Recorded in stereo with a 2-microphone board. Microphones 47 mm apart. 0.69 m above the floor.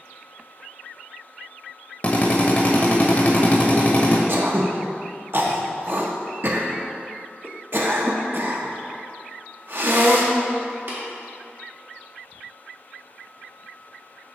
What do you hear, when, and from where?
2.0 s a drill: 35° left (ahead or behind), 0.9 m
4.3 s throat clearing: 55° right (ahead or behind), 0.7 m
10.9 s tapping: 55° right (ahead or behind), 1.5 m